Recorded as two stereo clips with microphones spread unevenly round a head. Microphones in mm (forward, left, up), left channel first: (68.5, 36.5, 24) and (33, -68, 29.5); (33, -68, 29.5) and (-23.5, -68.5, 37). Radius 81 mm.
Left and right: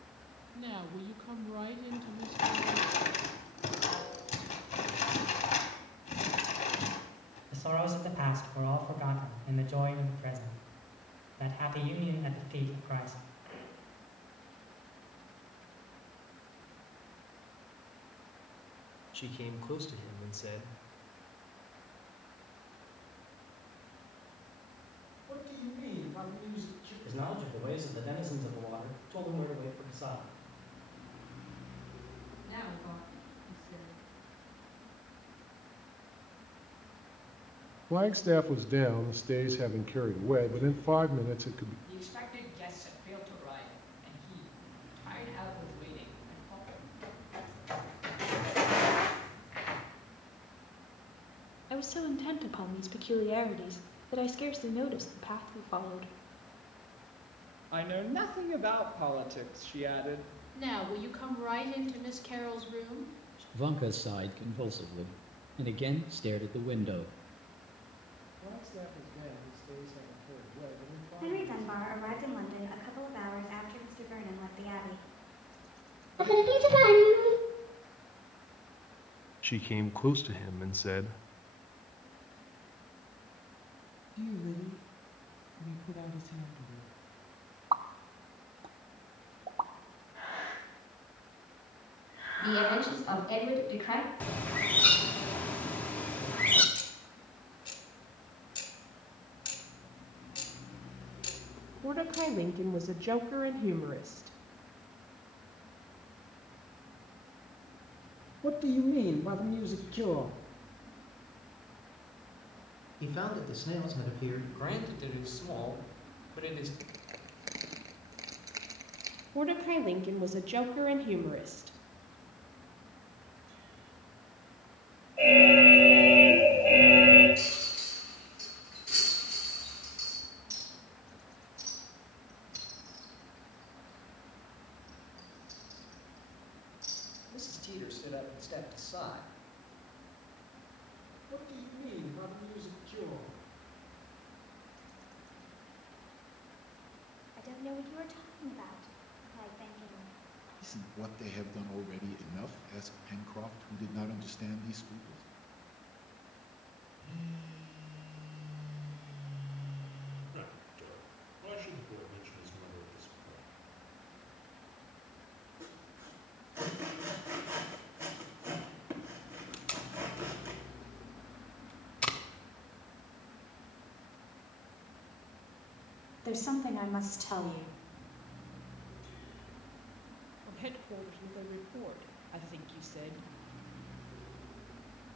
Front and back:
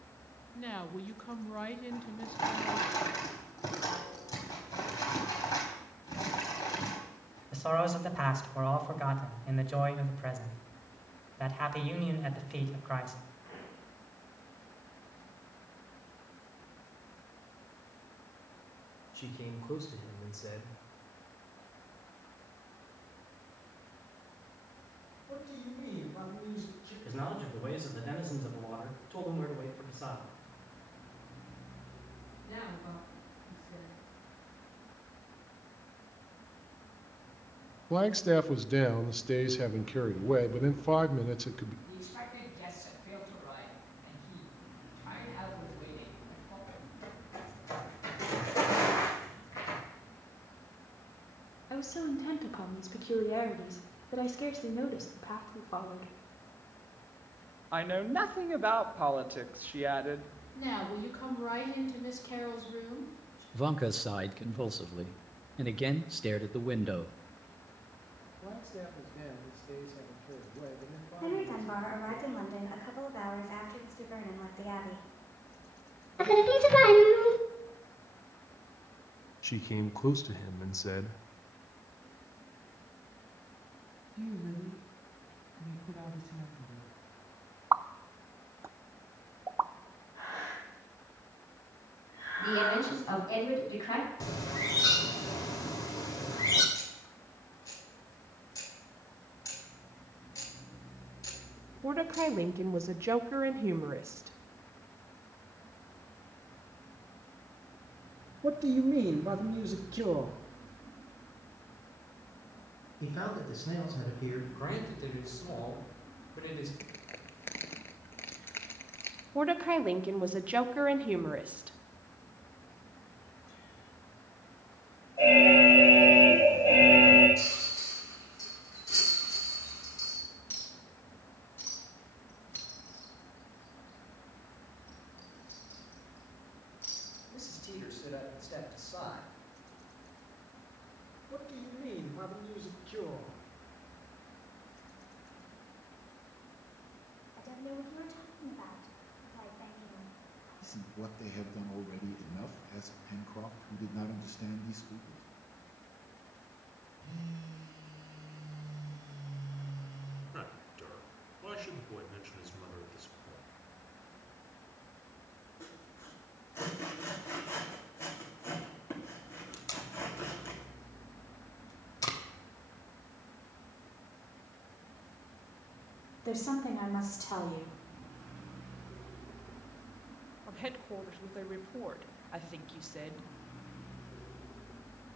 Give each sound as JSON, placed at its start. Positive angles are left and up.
{"t": 0.6, "sound": "a woman speaking", "azimuth_deg": -65, "distance_m": 0.8}
{"t": 1.9, "sound": "a drawer", "azimuth_deg": 50, "distance_m": 1.6}
{"t": 7.5, "sound": "a man speaking", "azimuth_deg": -90, "distance_m": 2.5}
{"t": 13.4, "sound": "a pop", "azimuth_deg": -15, "distance_m": 5.5}
{"t": 19.1, "sound": "a man speaking", "azimuth_deg": 40, "distance_m": 1.4}
{"t": 25.3, "sound": "a man speaking", "azimuth_deg": 0, "distance_m": 7.0}
{"t": 27.1, "sound": "a man speaking", "azimuth_deg": -55, "distance_m": 4.5}
{"t": 32.5, "sound": "a woman speaking", "azimuth_deg": 10, "distance_m": 8.5}
{"t": 37.9, "sound": "a man speaking", "azimuth_deg": -55, "distance_m": 0.7}
{"t": 41.9, "sound": "a man speaking", "azimuth_deg": -20, "distance_m": 8.5}
{"t": 46.7, "sound": "footsteps", "azimuth_deg": -25, "distance_m": 8.5}
{"t": 51.7, "sound": "a woman speaking", "azimuth_deg": 35, "distance_m": 1.5}
{"t": 57.7, "sound": "a woman speaking", "azimuth_deg": -120, "distance_m": 1.1}
{"t": 60.5, "sound": "a woman speaking", "azimuth_deg": -25, "distance_m": 3.5}
{"t": 63.5, "sound": "a man speaking", "azimuth_deg": -90, "distance_m": 0.7}
{"t": 68.4, "sound": "a man speaking", "azimuth_deg": -55, "distance_m": 2.0}
{"t": 71.2, "sound": "a woman speaking", "azimuth_deg": -30, "distance_m": 4.5}
{"t": 76.2, "sound": "singing", "azimuth_deg": -65, "distance_m": 1.4}
{"t": 79.4, "sound": "a man speaking", "azimuth_deg": 0, "distance_m": 0.6}
{"t": 84.2, "sound": "a woman speaking", "azimuth_deg": 100, "distance_m": 1.2}
{"t": 87.7, "sound": "a pop", "azimuth_deg": -140, "distance_m": 0.5}
{"t": 90.2, "sound": "breathing", "azimuth_deg": 5, "distance_m": 8.5}
{"t": 92.4, "sound": "a woman speaking", "azimuth_deg": 15, "distance_m": 6.0}
{"t": 94.2, "sound": "a bird", "azimuth_deg": -5, "distance_m": 1.5}
{"t": 96.8, "sound": "ticking", "azimuth_deg": 25, "distance_m": 2.0}
{"t": 101.8, "sound": "a woman speaking", "azimuth_deg": -165, "distance_m": 0.7}
{"t": 108.4, "sound": "a man speaking", "azimuth_deg": 140, "distance_m": 0.9}
{"t": 113.0, "sound": "a man speaking", "azimuth_deg": 25, "distance_m": 3.5}
{"t": 114.5, "sound": "a man speaking", "azimuth_deg": 20, "distance_m": 3.0}
{"t": 116.8, "sound": "crushing", "azimuth_deg": -50, "distance_m": 0.7}
{"t": 119.3, "sound": "a woman speaking", "azimuth_deg": -110, "distance_m": 1.1}
{"t": 125.2, "sound": "an alarm", "azimuth_deg": 0, "distance_m": 9.0}
{"t": 127.4, "sound": "a rattle", "azimuth_deg": -10, "distance_m": 9.0}
{"t": 130.5, "sound": "a clink", "azimuth_deg": -45, "distance_m": 5.5}
{"t": 137.3, "sound": "a man speaking", "azimuth_deg": 20, "distance_m": 3.0}
{"t": 141.3, "sound": "a man speaking", "azimuth_deg": -65, "distance_m": 4.5}
{"t": 147.4, "sound": "a woman speaking", "azimuth_deg": -15, "distance_m": 3.0}
{"t": 150.6, "sound": "a man speaking", "azimuth_deg": -15, "distance_m": 1.6}
{"t": 157.0, "sound": "a phone buzzing", "azimuth_deg": 160, "distance_m": 1.2}
{"t": 160.3, "sound": "a man speaking", "azimuth_deg": -90, "distance_m": 4.0}
{"t": 165.6, "sound": "sawing", "azimuth_deg": -40, "distance_m": 2.5}
{"t": 169.5, "sound": "tape being pulled", "azimuth_deg": -10, "distance_m": 1.3}
{"t": 176.2, "sound": "a woman speaking", "azimuth_deg": 10, "distance_m": 3.0}
{"t": 180.5, "sound": "a woman speaking", "azimuth_deg": -100, "distance_m": 1.2}